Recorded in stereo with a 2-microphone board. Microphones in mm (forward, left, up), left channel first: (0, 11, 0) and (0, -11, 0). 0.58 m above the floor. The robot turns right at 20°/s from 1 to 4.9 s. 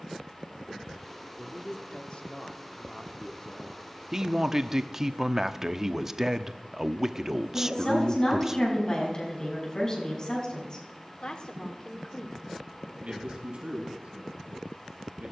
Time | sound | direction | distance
1.4 | a man speaking | 85° left | 1.4 m
4.1 | a man speaking | 25° right (ahead or behind) | 0.6 m
7.5 | a woman speaking | 35° left (ahead or behind) | 6.5 m
11.2 | a woman speaking | 55° left (ahead or behind) | 2.0 m
13.0 | a man speaking | 70° right (ahead or behind) | 6.5 m